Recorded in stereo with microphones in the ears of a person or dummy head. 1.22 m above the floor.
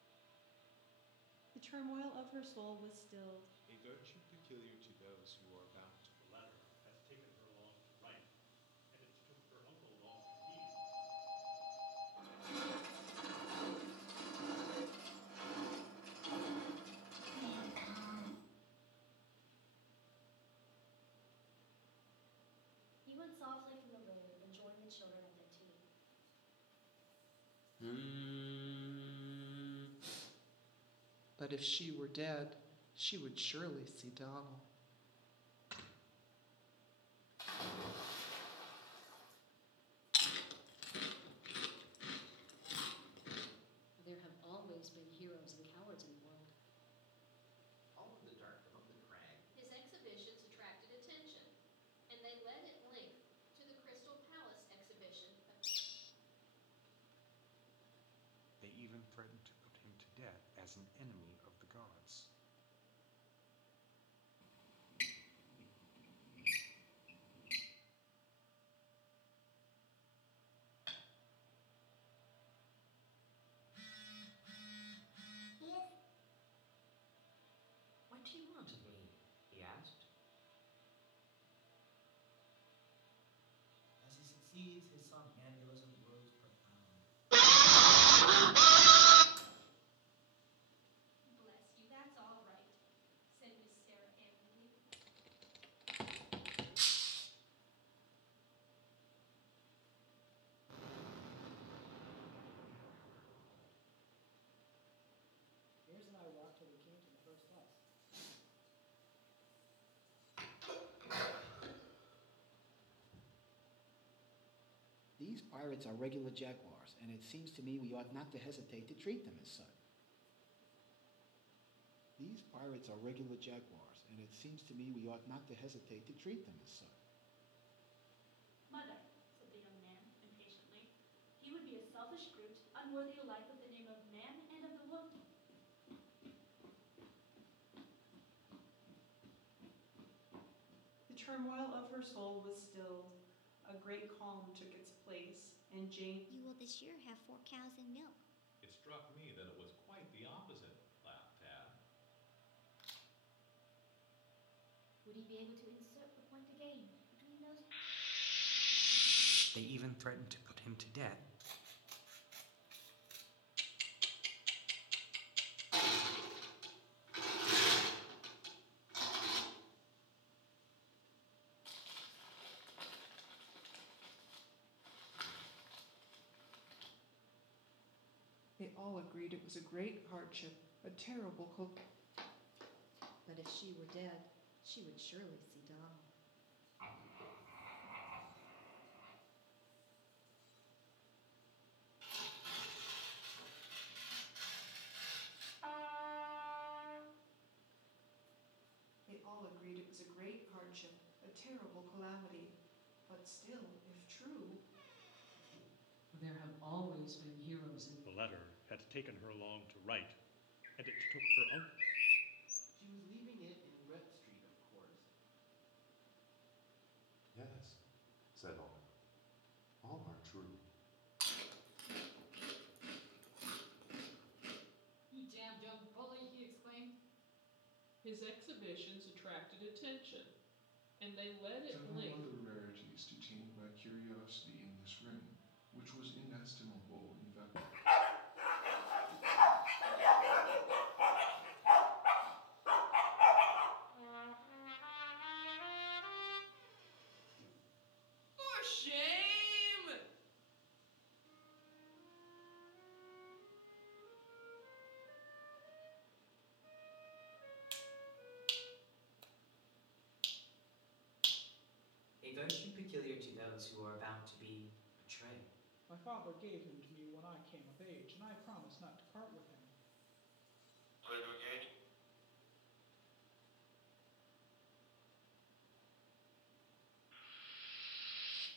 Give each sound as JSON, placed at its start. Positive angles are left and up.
{"t": 1.6, "sound": "a woman speaking", "side_deg": -30, "distance_m": 0.6}
{"t": 3.7, "sound": "a man speaking", "side_deg": -30, "distance_m": 1.4}
{"t": 6.2, "sound": "a man speaking", "side_deg": -50, "distance_m": 4.5}
{"t": 10.1, "sound": "a phone ringing", "side_deg": -20, "distance_m": 2.5}
{"t": 12.2, "sound": "crushing", "side_deg": -60, "distance_m": 4.0}
{"t": 17.3, "sound": "a child speaking", "side_deg": -60, "distance_m": 4.0}
{"t": 23.1, "sound": "a woman speaking", "side_deg": -75, "distance_m": 3.0}
{"t": 27.8, "sound": "singing", "side_deg": 35, "distance_m": 1.2}
{"t": 30.0, "sound": "breathing", "side_deg": -65, "distance_m": 3.0}
{"t": 31.4, "sound": "a woman speaking", "side_deg": 0, "distance_m": 1.0}
{"t": 35.7, "sound": "snoring", "side_deg": -10, "distance_m": 1.5}
{"t": 37.4, "sound": "a splash", "side_deg": 15, "distance_m": 1.3}
{"t": 40.1, "sound": "chewing", "side_deg": 55, "distance_m": 1.0}
{"t": 44.0, "sound": "a woman speaking", "side_deg": 30, "distance_m": 1.7}
{"t": 48.0, "sound": "a man speaking", "side_deg": -55, "distance_m": 5.0}
{"t": 49.5, "sound": "a woman speaking", "side_deg": -45, "distance_m": 4.0}
{"t": 55.6, "sound": "a bird", "side_deg": 25, "distance_m": 0.7}
{"t": 58.6, "sound": "a man speaking", "side_deg": -25, "distance_m": 0.5}
{"t": 64.4, "sound": "a squeak", "side_deg": 15, "distance_m": 1.7}
{"t": 70.9, "sound": "tapping", "side_deg": -20, "distance_m": 2.0}
{"t": 73.6, "sound": "a phone buzzing", "side_deg": -45, "distance_m": 3.5}
{"t": 75.6, "sound": "a child speaking", "side_deg": 55, "distance_m": 0.9}
{"t": 78.1, "sound": "a man speaking", "side_deg": -10, "distance_m": 1.8}
{"t": 84.0, "sound": "a man speaking", "side_deg": -75, "distance_m": 2.5}
{"t": 87.3, "sound": "a scream", "side_deg": -55, "distance_m": 0.6}
{"t": 89.3, "sound": "a microwave", "side_deg": -80, "distance_m": 1.5}
{"t": 91.2, "sound": "a woman speaking", "side_deg": -55, "distance_m": 4.5}
{"t": 94.9, "sound": "a rattle", "side_deg": 0, "distance_m": 0.8}
{"t": 96.8, "sound": "breaking glass", "side_deg": -75, "distance_m": 1.0}
{"t": 100.7, "sound": "an explosion", "side_deg": -70, "distance_m": 1.6}
{"t": 105.9, "sound": "a man speaking", "side_deg": -30, "distance_m": 1.5}
{"t": 108.1, "sound": "breathing", "side_deg": -45, "distance_m": 1.3}
{"t": 110.4, "sound": "a sneeze", "side_deg": -90, "distance_m": 3.0}
{"t": 115.2, "sound": "a man speaking", "side_deg": 5, "distance_m": 0.9}
{"t": 122.2, "sound": "a man speaking", "side_deg": -35, "distance_m": 0.5}
{"t": 128.7, "sound": "a woman speaking", "side_deg": -65, "distance_m": 3.0}
{"t": 135.1, "sound": "footsteps", "side_deg": 55, "distance_m": 2.0}
{"t": 141.1, "sound": "a woman speaking", "side_deg": -35, "distance_m": 2.0}
{"t": 146.3, "sound": "a woman speaking", "side_deg": 40, "distance_m": 0.5}
{"t": 148.6, "sound": "a man speaking", "side_deg": 40, "distance_m": 1.7}
{"t": 152.8, "sound": "a crack", "side_deg": 10, "distance_m": 2.5}
{"t": 155.1, "sound": "a woman speaking", "side_deg": -45, "distance_m": 1.9}
{"t": 157.7, "sound": "frying", "side_deg": 55, "distance_m": 1.1}
{"t": 159.5, "sound": "a man speaking", "side_deg": -80, "distance_m": 0.7}
{"t": 161.4, "sound": "scissors", "side_deg": -50, "distance_m": 0.8}
{"t": 163.6, "sound": "ticking", "side_deg": -50, "distance_m": 1.0}
{"t": 165.7, "sound": "crushing", "side_deg": -65, "distance_m": 4.0}
{"t": 171.7, "sound": "crumpling", "side_deg": 5, "distance_m": 1.0}
{"t": 178.6, "sound": "a woman speaking", "side_deg": 10, "distance_m": 0.7}
{"t": 181.8, "sound": "running footsteps", "side_deg": -55, "distance_m": 2.5}
{"t": 183.3, "sound": "a woman speaking", "side_deg": -45, "distance_m": 0.7}
{"t": 186.8, "sound": "writing", "side_deg": -30, "distance_m": 3.0}
{"t": 192.0, "sound": "tearing paper", "side_deg": -75, "distance_m": 3.0}
{"t": 195.6, "sound": "a trumpet", "side_deg": -5, "distance_m": 2.0}
{"t": 199.1, "sound": "a woman speaking", "side_deg": -35, "distance_m": 2.0}
{"t": 204.7, "sound": "a squeak", "side_deg": -75, "distance_m": 3.0}
{"t": 206.1, "sound": "a woman speaking", "side_deg": -25, "distance_m": 2.5}
{"t": 208.1, "sound": "a man speaking", "side_deg": 45, "distance_m": 0.6}
{"t": 210.6, "sound": "a bird", "side_deg": 30, "distance_m": 1.0}
{"t": 212.8, "sound": "a man speaking", "side_deg": -55, "distance_m": 1.8}
{"t": 217.3, "sound": "a man speaking", "side_deg": 20, "distance_m": 1.3}
{"t": 221.2, "sound": "chewing", "side_deg": -45, "distance_m": 0.9}
{"t": 225.1, "sound": "a man speaking", "side_deg": -65, "distance_m": 4.0}
{"t": 228.0, "sound": "a woman speaking", "side_deg": -30, "distance_m": 1.5}
{"t": 231.7, "sound": "a man speaking", "side_deg": -40, "distance_m": 1.6}
{"t": 237.6, "sound": "a dog barking", "side_deg": 35, "distance_m": 0.8}
{"t": 243.9, "sound": "a trumpet", "side_deg": 30, "distance_m": 0.9}
{"t": 246.5, "sound": "a squeak", "side_deg": -85, "distance_m": 3.0}
{"t": 248.4, "sound": "a shout", "side_deg": -85, "distance_m": 2.0}
{"t": 251.2, "sound": "a flute", "side_deg": -45, "distance_m": 3.0}
{"t": 257.7, "sound": "a finger snap", "side_deg": -20, "distance_m": 1.0}
{"t": 262.2, "sound": "a man speaking", "side_deg": -45, "distance_m": 4.0}
{"t": 265.9, "sound": "a woman speaking", "side_deg": 0, "distance_m": 1.3}
{"t": 271.0, "sound": "a man speaking", "side_deg": -75, "distance_m": 2.5}
{"t": 277.1, "sound": "frying", "side_deg": -65, "distance_m": 2.5}